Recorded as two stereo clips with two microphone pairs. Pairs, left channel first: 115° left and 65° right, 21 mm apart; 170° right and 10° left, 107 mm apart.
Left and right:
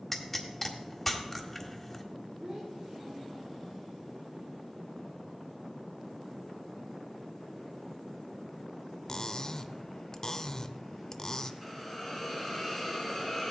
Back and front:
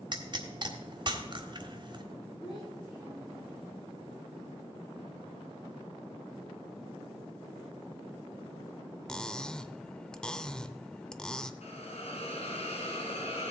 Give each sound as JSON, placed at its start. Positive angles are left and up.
{"t": 0.1, "sound": "a pop", "azimuth_deg": 40, "distance_m": 1.5}
{"t": 2.4, "sound": "a child speaking", "azimuth_deg": -125, "distance_m": 7.5}
{"t": 9.1, "sound": "cutlery clinking", "azimuth_deg": 110, "distance_m": 0.6}
{"t": 11.6, "sound": "a hiss", "azimuth_deg": -160, "distance_m": 3.0}